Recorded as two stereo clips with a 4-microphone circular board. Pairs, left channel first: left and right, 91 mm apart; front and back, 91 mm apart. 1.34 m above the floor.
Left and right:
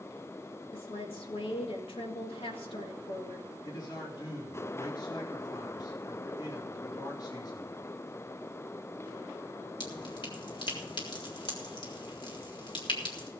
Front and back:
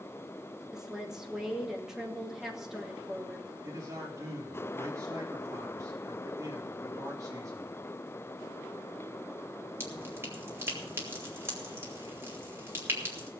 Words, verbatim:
The sled swayed and trembled, half started forward. It is our due to make sacrifice in the dark season.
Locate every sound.
0.7 s a woman speaking: 95° left, 2.5 m
3.6 s a man speaking: 130° left, 3.5 m
9.8 s dripping: 120° left, 3 m